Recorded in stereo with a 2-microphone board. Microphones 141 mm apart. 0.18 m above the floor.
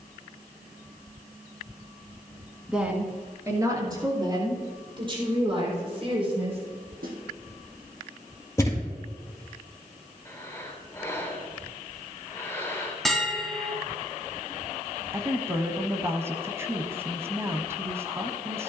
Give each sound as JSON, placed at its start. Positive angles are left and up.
{"t": 2.7, "sound": "a woman speaking", "side_deg": -5, "distance_m": 2.0}
{"t": 7.0, "sound": "a snare drum", "side_deg": -75, "distance_m": 2.5}
{"t": 8.6, "sound": "a thud", "side_deg": 20, "distance_m": 1.9}
{"t": 10.2, "sound": "breathing", "side_deg": 15, "distance_m": 2.5}
{"t": 13.1, "sound": "a bell", "side_deg": 0, "distance_m": 1.8}
{"t": 15.1, "sound": "a woman speaking", "side_deg": -15, "distance_m": 1.0}